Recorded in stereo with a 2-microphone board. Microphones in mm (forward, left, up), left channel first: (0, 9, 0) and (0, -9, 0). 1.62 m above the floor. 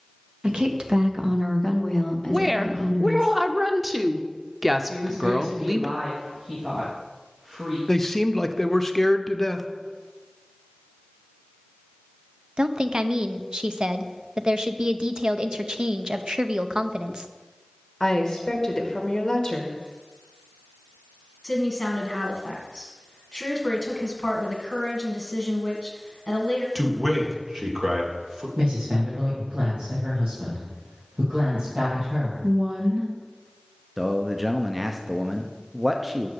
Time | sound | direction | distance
0.4 | a woman speaking | 70° right (ahead or behind) | 1.1 m
2.3 | a woman speaking | 10° right (ahead or behind) | 0.6 m
4.9 | a woman speaking | 25° right (ahead or behind) | 1.9 m
7.9 | a man speaking | 15° left (ahead or behind) | 0.5 m
12.6 | a woman speaking | 50° right (ahead or behind) | 0.6 m
18.0 | a woman speaking | 30° left (ahead or behind) | 1.4 m
21.4 | a woman speaking | 45° left (ahead or behind) | 1.8 m
26.8 | a man speaking | 30° right (ahead or behind) | 1.6 m
28.6 | a woman speaking | 75° right (ahead or behind) | 1.9 m
32.4 | a woman speaking | 65° right (ahead or behind) | 1.2 m
34.0 | a man speaking | 10° right (ahead or behind) | 0.6 m